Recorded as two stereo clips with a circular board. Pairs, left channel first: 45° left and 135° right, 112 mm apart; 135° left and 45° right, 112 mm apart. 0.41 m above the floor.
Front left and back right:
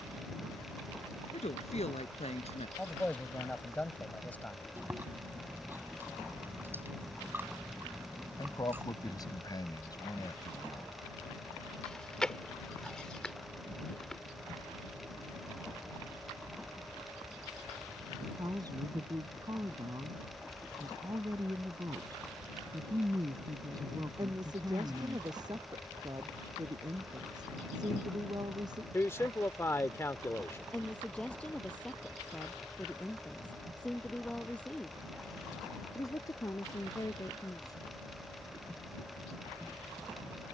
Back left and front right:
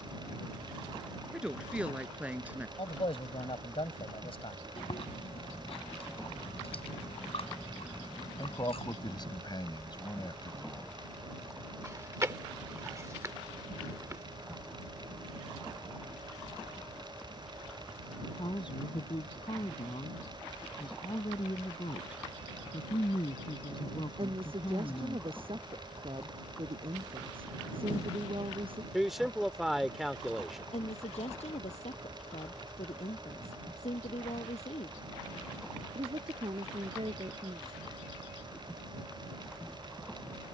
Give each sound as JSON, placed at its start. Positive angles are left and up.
{"t": 1.3, "sound": "a woman speaking", "azimuth_deg": 35}
{"t": 2.8, "sound": "a man speaking", "azimuth_deg": 120}
{"t": 4.8, "sound": "chewing", "azimuth_deg": 155}
{"t": 8.4, "sound": "a man speaking", "azimuth_deg": 95}
{"t": 11.8, "sound": "chewing", "azimuth_deg": -30}
{"t": 18.4, "sound": "a woman speaking", "azimuth_deg": 170}
{"t": 24.2, "sound": "a woman speaking", "azimuth_deg": -80}
{"t": 28.9, "sound": "a man speaking", "azimuth_deg": 40}
{"t": 30.7, "sound": "a woman speaking", "azimuth_deg": 125}
{"t": 36.0, "sound": "a woman speaking", "azimuth_deg": -15}